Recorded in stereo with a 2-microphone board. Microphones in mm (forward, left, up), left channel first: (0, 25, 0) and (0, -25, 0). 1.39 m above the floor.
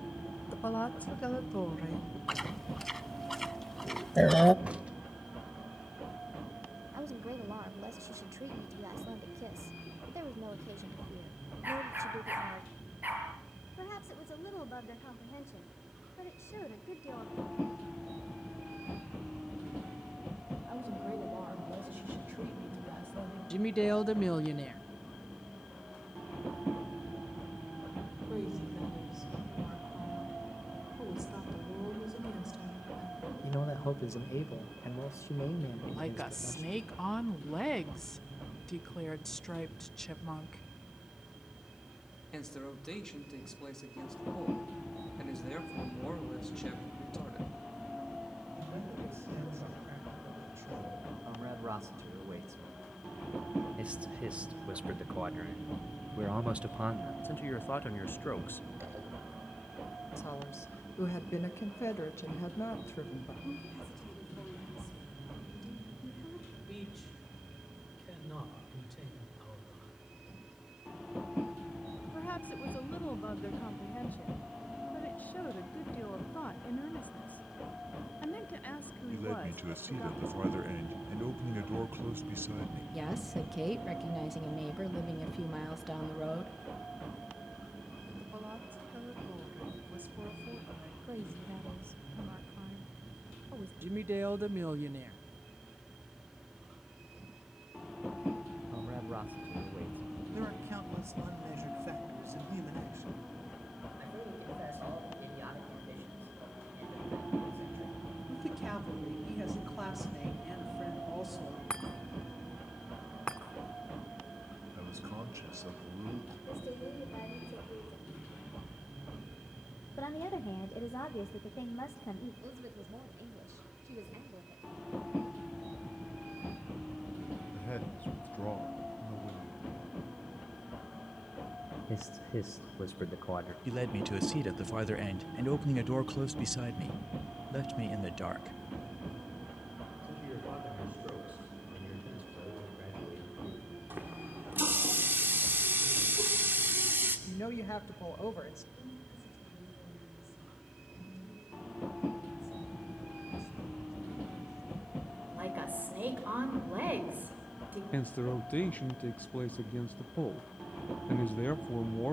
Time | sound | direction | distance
0.5 | a woman speaking | 55° left (ahead or behind) | 1.0 m
2.3 | chewing | 5° left (ahead or behind) | 0.5 m
4.6 | a crack | 25° right (ahead or behind) | 1.1 m
6.9 | a woman speaking | 80° right | 0.7 m
11.6 | a dog barking | 35° right (ahead or behind) | 8 m
13.8 | a woman speaking | 65° left (ahead or behind) | 1.6 m
20.7 | a woman speaking | 45° right (ahead or behind) | 7 m
23.5 | a woman speaking | 15° left (ahead or behind) | 0.7 m
28.2 | a woman speaking | 10° right (ahead or behind) | 4 m
33.4 | a man speaking | 80° left | 1.6 m
35.9 | a woman speaking | 5° left (ahead or behind) | 0.8 m
42.3 | a man speaking | 10° left (ahead or behind) | 3 m
48.6 | a man speaking | 65° right (ahead or behind) | 7 m
51.2 | a man speaking | 80° right | 2.5 m
53.8 | a man speaking | 25° right (ahead or behind) | 1.3 m
57.2 | a man speaking | 45° left (ahead or behind) | 0.7 m
58.8 | a zipper | 55° right (ahead or behind) | 8.5 m
60.2 | a woman speaking | 65° left (ahead or behind) | 1.5 m
63.4 | a woman speaking | 5° left (ahead or behind) | 3.5 m
66.7 | a man speaking | 5° right (ahead or behind) | 6 m
72.1 | a woman speaking | 30° left (ahead or behind) | 0.8 m
79.1 | a man speaking | 50° right (ahead or behind) | 0.9 m
82.9 | a woman speaking | 5° right (ahead or behind) | 1.2 m
88.2 | a woman speaking | 35° right (ahead or behind) | 1.8 m
91.0 | a woman speaking | 50° right (ahead or behind) | 1.3 m
93.8 | a woman speaking | 50° right (ahead or behind) | 0.5 m
98.7 | a man speaking | 35° right (ahead or behind) | 0.5 m
100.3 | a man speaking | 65° right (ahead or behind) | 1.9 m
104.0 | a man speaking | 45° right (ahead or behind) | 6 m
108.3 | a woman speaking | centre (ahead or behind) | 3.5 m
111.7 | a chime | 15° left (ahead or behind) | 2.5 m
114.8 | a man speaking | 85° right | 3 m
116.5 | a woman speaking | 55° left (ahead or behind) | 4.5 m
120.0 | a woman speaking | 75° left (ahead or behind) | 1.3 m
122.4 | a woman speaking | 85° right | 1.6 m
127.5 | a man speaking | 35° left (ahead or behind) | 1.4 m
131.9 | a man speaking | 80° left | 0.8 m
133.7 | a man speaking | 10° right (ahead or behind) | 0.5 m
140.0 | a man speaking | 30° right (ahead or behind) | 4.5 m
143.9 | a running tap | 50° right (ahead or behind) | 3 m
147.3 | a woman speaking | 75° left (ahead or behind) | 2.0 m
148.8 | a woman speaking | 65° left (ahead or behind) | 6.5 m
155.3 | a woman speaking | 35° right (ahead or behind) | 4.5 m
157.9 | a man speaking | 30° left (ahead or behind) | 0.6 m